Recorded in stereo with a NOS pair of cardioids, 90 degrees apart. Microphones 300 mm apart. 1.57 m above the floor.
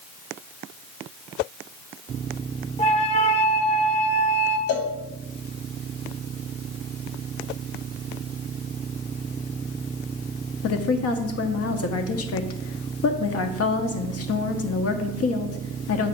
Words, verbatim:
With the three thousand square miles of our district, what with our thaws and the storms and the working fields, I don't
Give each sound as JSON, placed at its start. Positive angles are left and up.
{"t": 2.8, "sound": "a flute", "azimuth_deg": 25, "distance_m": 1.0}
{"t": 4.7, "sound": "a cowbell", "azimuth_deg": 55, "distance_m": 1.7}
{"t": 10.6, "sound": "a woman speaking", "azimuth_deg": 55, "distance_m": 1.2}